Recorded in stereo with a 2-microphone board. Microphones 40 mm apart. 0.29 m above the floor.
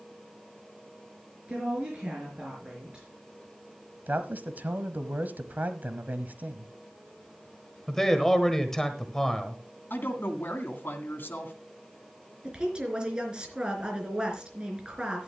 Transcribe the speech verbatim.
Get all you can at that rate. Doubtless the tone of the words deprived them of any sting. But they had already attacked the pile. I don't know where you'll find yourself. The painter was a young scrub out of the West named Kraft.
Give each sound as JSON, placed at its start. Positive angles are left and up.
{"t": 1.5, "sound": "a woman speaking", "side_deg": -30, "distance_m": 4.5}
{"t": 4.1, "sound": "a man speaking", "side_deg": -50, "distance_m": 1.4}
{"t": 7.9, "sound": "a man speaking", "side_deg": 10, "distance_m": 1.5}
{"t": 9.9, "sound": "a woman speaking", "side_deg": 60, "distance_m": 2.0}
{"t": 12.4, "sound": "a woman speaking", "side_deg": -25, "distance_m": 3.5}